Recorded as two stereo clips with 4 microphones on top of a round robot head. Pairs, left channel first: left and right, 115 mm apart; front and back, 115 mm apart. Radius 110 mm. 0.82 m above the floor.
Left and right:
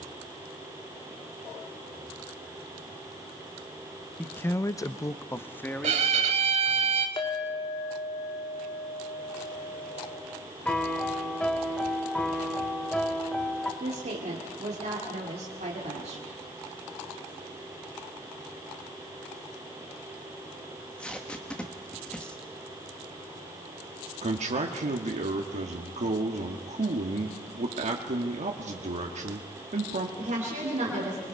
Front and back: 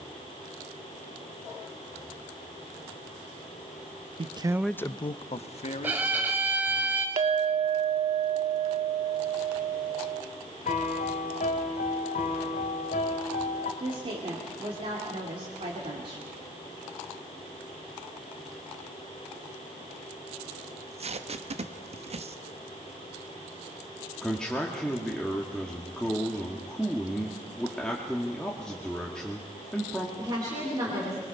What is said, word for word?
He carried a book of fairy tales. This statement was not noticed by the bunch. Contraction of the earth as it goes on cooling would act in the opposite direction and prompt... The caption did not notice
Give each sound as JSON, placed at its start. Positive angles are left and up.
{"t": 4.2, "sound": "a man speaking", "azimuth_deg": 165, "distance_m": 0.8}
{"t": 5.8, "sound": "a violin", "azimuth_deg": -100, "distance_m": 0.8}
{"t": 7.2, "sound": "a clink", "azimuth_deg": 150, "distance_m": 0.9}
{"t": 10.7, "sound": "a piano", "azimuth_deg": 10, "distance_m": 1.3}
{"t": 13.8, "sound": "a woman speaking", "azimuth_deg": -125, "distance_m": 2.0}
{"t": 20.7, "sound": "tape being pulled", "azimuth_deg": 170, "distance_m": 1.2}
{"t": 24.2, "sound": "a man speaking", "azimuth_deg": -80, "distance_m": 1.4}
{"t": 30.2, "sound": "a woman speaking", "azimuth_deg": -115, "distance_m": 3.5}